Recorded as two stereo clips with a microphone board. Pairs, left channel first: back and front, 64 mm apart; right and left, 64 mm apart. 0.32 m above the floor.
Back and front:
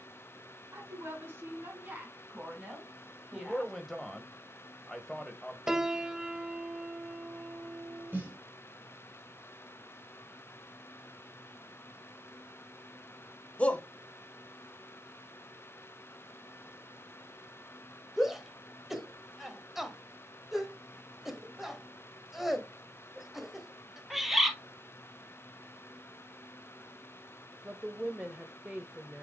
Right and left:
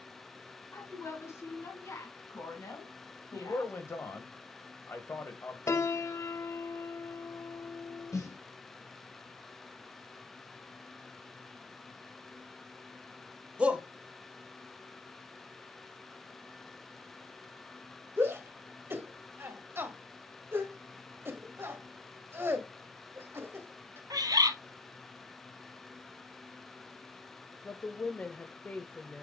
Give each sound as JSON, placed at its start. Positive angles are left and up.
{"t": 0.7, "sound": "a woman speaking", "azimuth_deg": -50, "distance_m": 4.0}
{"t": 3.3, "sound": "a man speaking", "azimuth_deg": -95, "distance_m": 1.5}
{"t": 5.7, "sound": "a piano", "azimuth_deg": -80, "distance_m": 0.6}
{"t": 8.1, "sound": "a snare drum", "azimuth_deg": -60, "distance_m": 4.5}
{"t": 13.6, "sound": "a shout", "azimuth_deg": 135, "distance_m": 1.2}
{"t": 18.2, "sound": "a shout", "azimuth_deg": 85, "distance_m": 1.4}
{"t": 24.1, "sound": "a bird", "azimuth_deg": 85, "distance_m": 1.4}
{"t": 27.6, "sound": "a woman speaking", "azimuth_deg": -60, "distance_m": 0.9}